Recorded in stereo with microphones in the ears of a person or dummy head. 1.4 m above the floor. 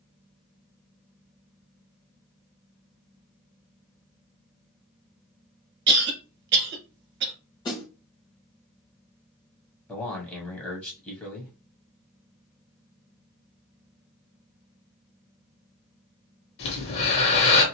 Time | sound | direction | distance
5.9 | a cough | 50° right (ahead or behind) | 0.8 m
7.7 | a snare drum | 25° left (ahead or behind) | 1.4 m
9.9 | a man speaking | 10° left (ahead or behind) | 0.8 m
16.6 | breathing | 55° left (ahead or behind) | 1.3 m